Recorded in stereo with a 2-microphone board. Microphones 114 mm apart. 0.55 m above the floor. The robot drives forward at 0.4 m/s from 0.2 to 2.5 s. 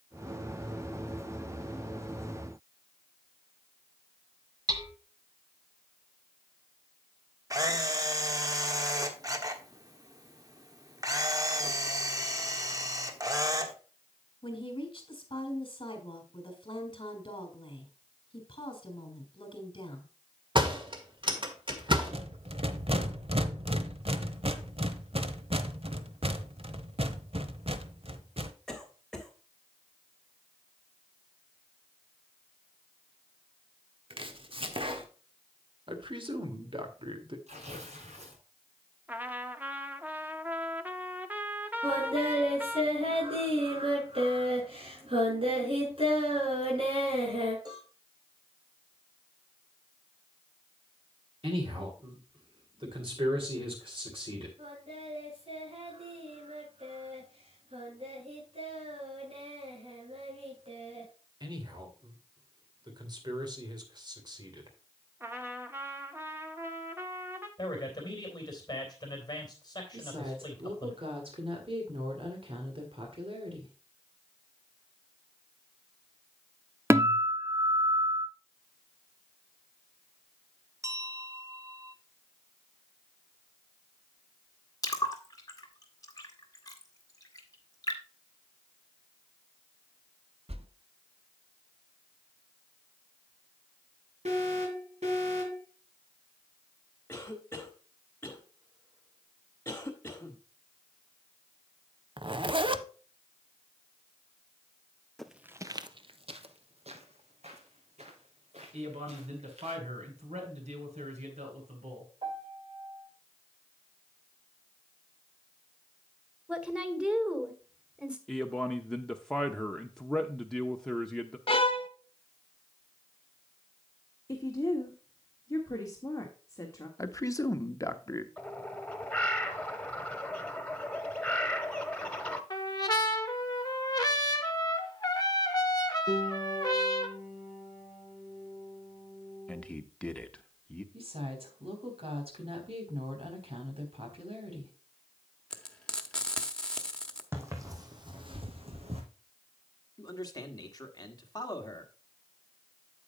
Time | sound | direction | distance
4.7 | hammering | 35° right (ahead or behind) | 2.0 m
7.5 | a camera shutter | 30° right (ahead or behind) | 1.3 m
14.4 | a woman speaking | 45° left (ahead or behind) | 3.5 m
20.6 | a door slam | 45° right (ahead or behind) | 1.6 m
22.1 | a rattle | 55° right (ahead or behind) | 0.9 m
28.7 | a cough | 5° left (ahead or behind) | 3 m
34.1 | chopping | 50° right (ahead or behind) | 1.3 m
35.9 | a man speaking | 50° right (ahead or behind) | 1.9 m
37.5 | tearing paper | 80° right | 7 m
39.1 | a trumpet | 15° right (ahead or behind) | 0.8 m
41.8 | singing | 55° right (ahead or behind) | 5 m
47.6 | a cowbell | 35° right (ahead or behind) | 5 m
51.4 | a man speaking | 50° right (ahead or behind) | 2.5 m
54.6 | singing | 60° right (ahead or behind) | 5.5 m
61.4 | a man speaking | 40° right (ahead or behind) | 2.5 m
65.2 | a trumpet | 20° right (ahead or behind) | 1.5 m
67.6 | a man speaking | 35° left (ahead or behind) | 3 m
69.9 | a woman speaking | 55° right (ahead or behind) | 2 m
76.9 | a guitar | 25° right (ahead or behind) | 1.0 m
80.8 | a bell | 30° right (ahead or behind) | 0.9 m
84.8 | a splash | 30° left (ahead or behind) | 1.8 m
90.5 | a whoosh | 65° right (ahead or behind) | 0.9 m
94.2 | an alarm | 75° right (ahead or behind) | 5 m
97.1 | a cough | 20° left (ahead or behind) | 1.5 m
102.2 | a zipper | 45° right (ahead or behind) | 0.6 m
105.2 | footsteps | 5° left (ahead or behind) | 0.6 m
108.7 | a man speaking | 75° right (ahead or behind) | 5.5 m
112.2 | a piano | 50° right (ahead or behind) | 3 m
116.5 | a woman speaking | 5° right (ahead or behind) | 1.7 m
118.3 | a man speaking | 5° left (ahead or behind) | 0.7 m
121.5 | a violin | 50° left (ahead or behind) | 0.8 m
124.3 | a woman speaking | 30° left (ahead or behind) | 1.4 m
127.0 | a man speaking | 30° left (ahead or behind) | 0.8 m
128.4 | a bird | 10° left (ahead or behind) | 1.2 m
132.5 | a trumpet | 35° left (ahead or behind) | 1.2 m
136.1 | a piano | 15° right (ahead or behind) | 5.5 m
139.5 | a man speaking | 10° left (ahead or behind) | 0.9 m
140.9 | a woman speaking | 60° right (ahead or behind) | 3.5 m
145.5 | frying | 10° left (ahead or behind) | 1.1 m
147.3 | footsteps | 20° right (ahead or behind) | 1.9 m
150.0 | a man speaking | 35° left (ahead or behind) | 1.5 m